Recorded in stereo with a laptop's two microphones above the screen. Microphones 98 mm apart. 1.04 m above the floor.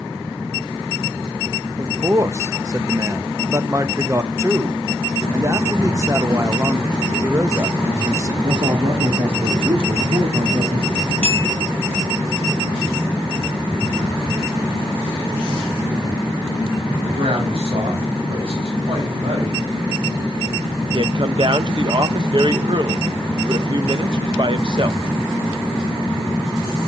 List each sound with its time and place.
1.8 s a man speaking: 30° right (ahead or behind), 1.5 m
8.4 s a man speaking: 70° right (ahead or behind), 3 m
11.2 s a clink: 70° right (ahead or behind), 9 m
17.0 s a man speaking: 65° right (ahead or behind), 5.5 m
20.9 s a man speaking: 50° right (ahead or behind), 0.8 m